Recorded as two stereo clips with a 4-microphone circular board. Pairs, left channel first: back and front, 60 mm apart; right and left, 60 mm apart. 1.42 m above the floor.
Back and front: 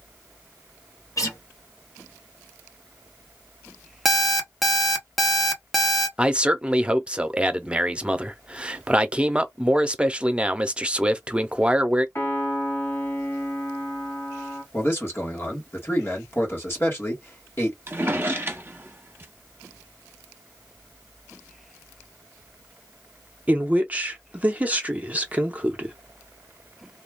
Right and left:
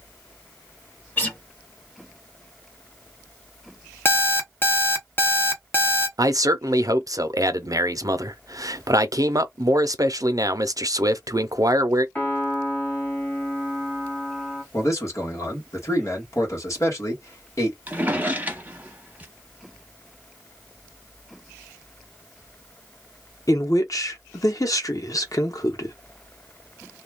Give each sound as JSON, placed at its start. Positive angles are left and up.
{"t": 1.2, "sound": "a guitar", "azimuth_deg": -150, "distance_m": 1.2}
{"t": 4.0, "sound": "an alarm clock", "azimuth_deg": -90, "distance_m": 0.9}
{"t": 6.2, "sound": "a man speaking", "azimuth_deg": 70, "distance_m": 0.5}
{"t": 12.2, "sound": "a piano", "azimuth_deg": -145, "distance_m": 1.7}
{"t": 14.7, "sound": "a man speaking", "azimuth_deg": -130, "distance_m": 1.4}
{"t": 17.9, "sound": "a drawer", "azimuth_deg": 35, "distance_m": 0.8}
{"t": 23.5, "sound": "a woman speaking", "azimuth_deg": -65, "distance_m": 0.8}